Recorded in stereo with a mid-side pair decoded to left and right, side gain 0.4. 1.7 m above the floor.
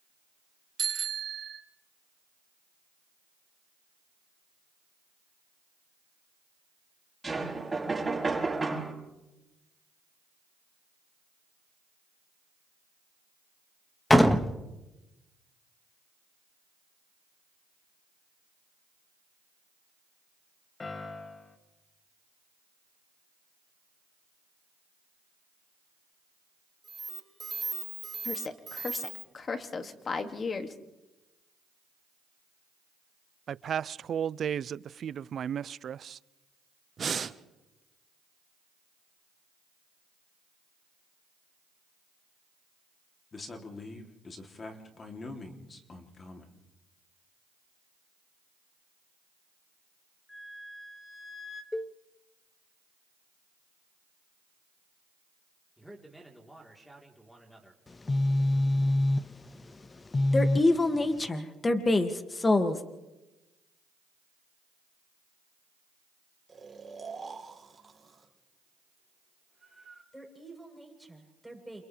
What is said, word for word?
Curse it, curse it, curse those five years. I passed whole days at the feet of my mistress. This, I believe, is a fact by no means uncommon. He heard the men in the water shouting to one another. Their evil nature, their base souls. Their evil nature, their base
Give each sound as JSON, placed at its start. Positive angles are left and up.
{"t": 0.8, "sound": "a bicycle bell", "azimuth_deg": -55, "distance_m": 3.5}
{"t": 7.2, "sound": "knocking", "azimuth_deg": -20, "distance_m": 7.0}
{"t": 14.1, "sound": "a door slam", "azimuth_deg": 10, "distance_m": 1.9}
{"t": 20.8, "sound": "a piano", "azimuth_deg": 40, "distance_m": 2.5}
{"t": 26.8, "sound": "an alarm", "azimuth_deg": -30, "distance_m": 5.5}
{"t": 28.2, "sound": "a woman speaking", "azimuth_deg": 45, "distance_m": 2.5}
{"t": 33.5, "sound": "a man speaking", "azimuth_deg": -55, "distance_m": 0.6}
{"t": 37.0, "sound": "breathing", "azimuth_deg": -45, "distance_m": 1.2}
{"t": 43.3, "sound": "a man speaking", "azimuth_deg": 40, "distance_m": 3.0}
{"t": 50.3, "sound": "a flute", "azimuth_deg": 15, "distance_m": 2.0}
{"t": 51.7, "sound": "a cowbell", "azimuth_deg": 15, "distance_m": 0.9}
{"t": 55.8, "sound": "a man speaking", "azimuth_deg": 5, "distance_m": 3.5}
{"t": 57.9, "sound": "a phone buzzing", "azimuth_deg": 30, "distance_m": 0.7}
{"t": 60.3, "sound": "a woman speaking", "azimuth_deg": 30, "distance_m": 2.0}
{"t": 66.5, "sound": "snoring", "azimuth_deg": -30, "distance_m": 3.5}
{"t": 70.1, "sound": "a woman speaking", "azimuth_deg": -5, "distance_m": 9.0}